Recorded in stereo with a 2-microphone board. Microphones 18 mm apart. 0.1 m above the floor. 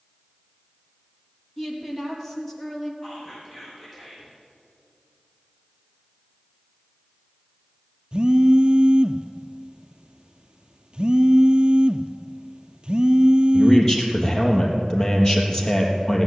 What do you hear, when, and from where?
1.6 s a woman speaking: 15° left (ahead or behind), 3.5 m
3.0 s whispering: 5° left (ahead or behind), 5 m
8.1 s a phone buzzing: 40° right (ahead or behind), 0.8 m
13.5 s a man speaking: 30° left (ahead or behind), 3.5 m